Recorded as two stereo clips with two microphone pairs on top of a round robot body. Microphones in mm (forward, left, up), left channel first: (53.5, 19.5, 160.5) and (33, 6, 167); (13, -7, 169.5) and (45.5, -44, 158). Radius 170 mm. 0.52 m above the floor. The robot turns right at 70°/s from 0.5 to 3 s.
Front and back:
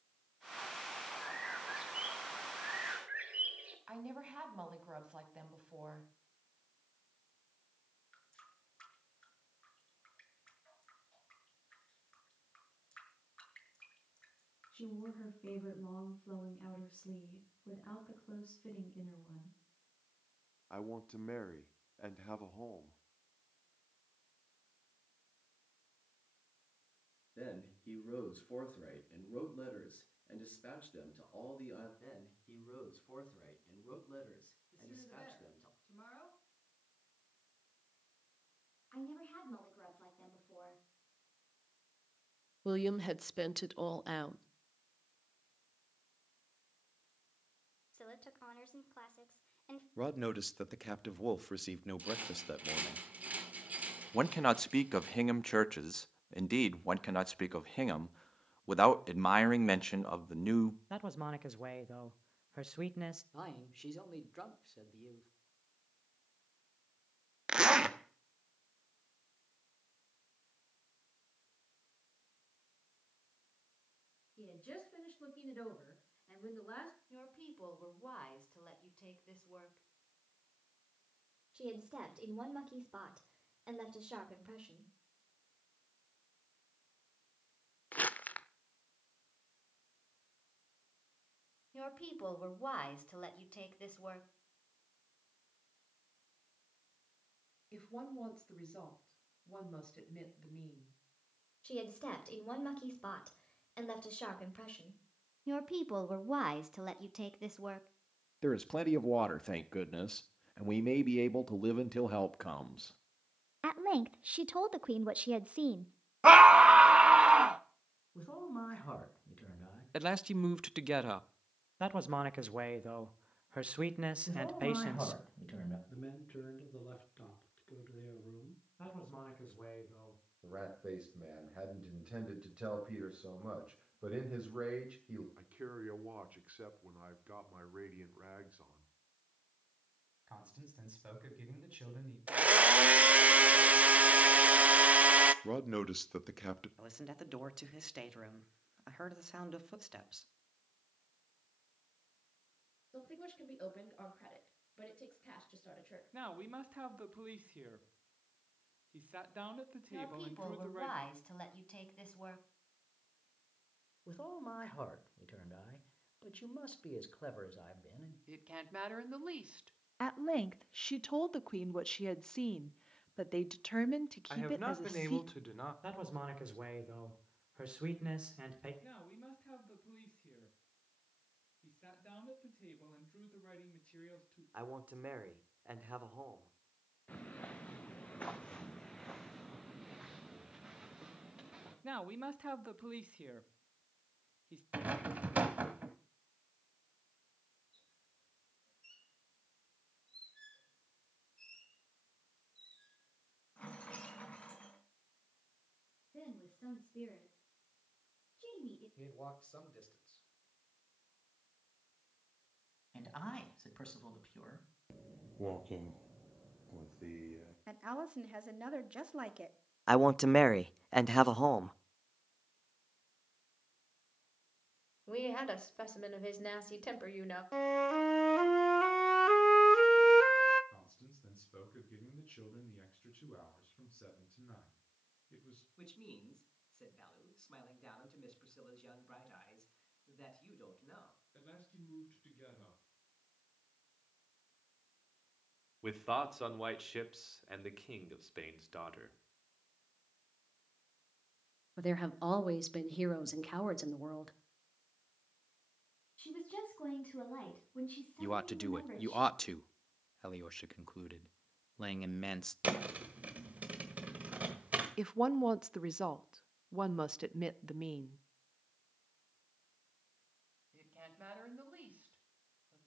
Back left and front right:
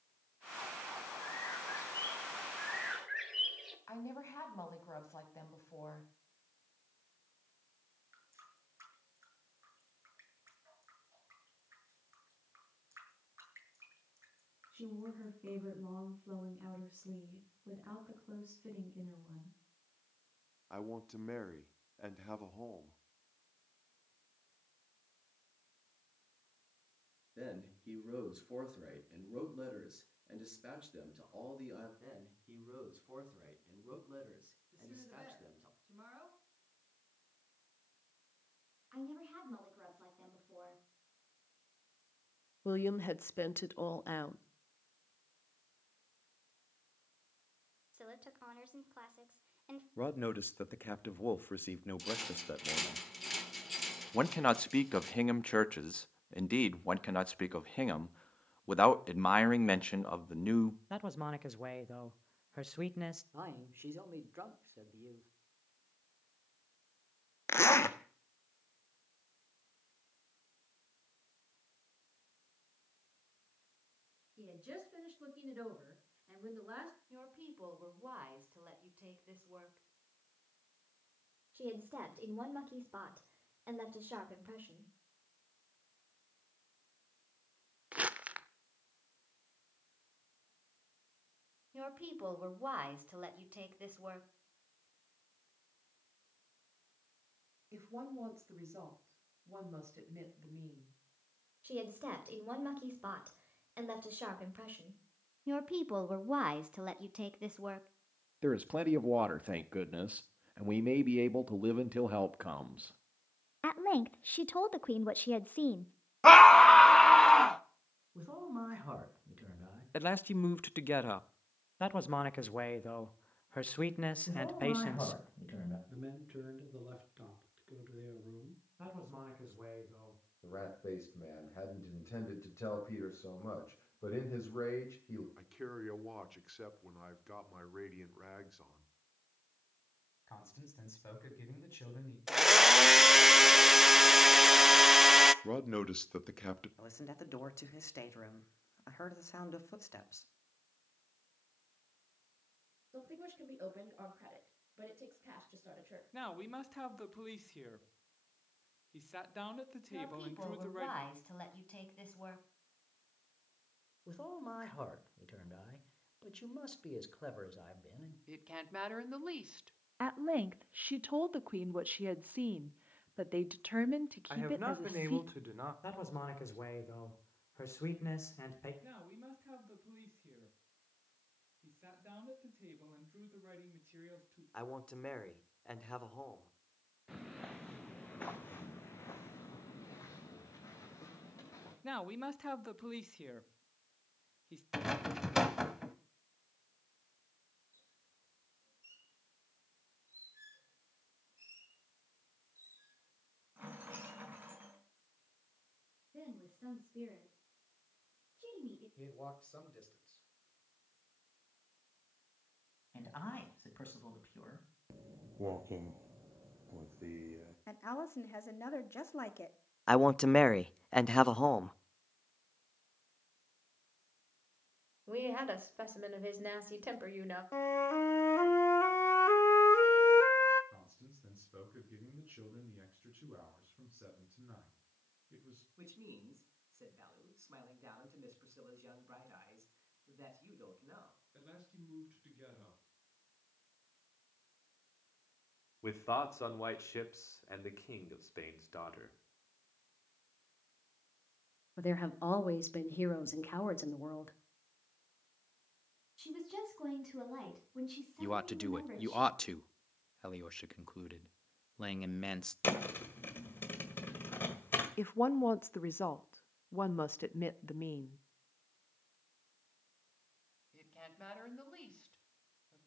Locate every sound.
1.2 s a bird: 105° left, 3.5 m; by 3.8 s 130° right, 3.5 m
3.9 s a woman speaking: 155° left, 3.5 m
8.1 s a running tap: 20° right, 7 m
14.7 s a woman speaking: 10° left, 7.5 m
20.7 s a man speaking: 35° left, 1.0 m
27.4 s a man speaking: 25° left, 8.5 m
32.0 s a man speaking: 10° left, 7 m
34.7 s a woman speaking: 15° left, 8 m
38.9 s a woman speaking: 15° left, 8 m
42.6 s a woman speaking: 95° left, 0.9 m
47.9 s a woman speaking: 10° left, 2.5 m
50.0 s a man speaking: 95° left, 1.2 m
52.0 s a rattle: 135° right, 2.5 m
54.1 s a man speaking: 60° left, 1.0 m
60.9 s a man speaking: 75° right, 0.8 m
63.3 s a man speaking: 45° right, 2.5 m
67.5 s a zipper: 150° left, 1.8 m
74.4 s a woman speaking: 15° left, 9 m
77.1 s a woman speaking: straight ahead, 3.5 m
81.5 s a woman speaking: 95° right, 2.5 m
87.9 s crumpling: 15° left, 0.5 m
91.7 s a woman speaking: 5° left, 3.5 m
97.7 s a woman speaking: 25° right, 9 m
101.6 s a woman speaking: straight ahead, 3 m
105.5 s a woman speaking: 65° right, 1.2 m
108.4 s a man speaking: 15° right, 0.8 m
113.6 s a woman speaking: 175° right, 0.8 m
116.2 s a scream: 135° right, 1.1 m
118.2 s a man speaking: 10° left, 6.5 m
119.9 s a man speaking: 150° left, 0.8 m
121.8 s a man speaking: 165° right, 1.2 m
124.3 s a man speaking: 85° left, 4 m
125.9 s a man speaking: 20° left, 8.5 m
128.8 s a man speaking: 15° left, 6 m
130.4 s a man speaking: 155° left, 3 m
135.4 s a man speaking: 125° right, 2.5 m
140.3 s a man speaking: 170° left, 4.5 m
142.3 s a blender: 125° right, 0.8 m
145.4 s a man speaking: 45° left, 1.4 m
146.8 s a man speaking: 135° left, 1.8 m
152.9 s a woman speaking: 10° right, 10 m
156.1 s a man speaking: 130° right, 2 m
159.9 s a woman speaking: 65° left, 4 m
164.1 s a man speaking: 50° left, 2 m
168.3 s a woman speaking: 105° right, 1.9 m
170.0 s a woman speaking: 15° right, 1.2 m
174.3 s a man speaking: 30° right, 2.5 m
175.8 s a man speaking: 160° left, 2.5 m
178.8 s a man speaking: 5° right, 10 m
184.5 s a man speaking: 155° right, 1.8 m
187.1 s footsteps: 35° left, 3 m; by 191.7 s 150° left, 5 m
191.8 s a man speaking: 110° right, 1.3 m
194.7 s a rattle: 135° right, 1.2 m
197.7 s a squeak: 25° right, 7 m
203.6 s a rattle: 5° left, 6 m
206.1 s a woman speaking: 10° left, 8.5 m
209.0 s a man speaking: 60° left, 4.5 m
212.9 s a man speaking: 80° left, 4 m
214.9 s footsteps: 65° right, 0.6 m; by 217.6 s 90° right, 2 m
217.7 s a woman speaking: 160° left, 1.7 m
219.9 s a man speaking: 45° left, 0.7 m
225.1 s a woman speaking: 5° right, 3.5 m
227.5 s a flute: 95° left, 1.2 m
230.7 s a man speaking: 10° left, 8.5 m
235.8 s a man speaking: 25° right, 6.5 m
241.3 s a man speaking: 20° left, 8 m
245.8 s a man speaking: 125° left, 2.5 m
251.8 s a woman speaking: 95° left, 1.6 m
256.2 s a woman speaking: 35° left, 5.5 m
258.2 s a man speaking: 40° left, 0.9 m
262.6 s a thud: straight behind, 1.7 m
265.0 s a woman speaking: 145° left, 0.8 m
270.7 s a woman speaking: 155° right, 4.5 m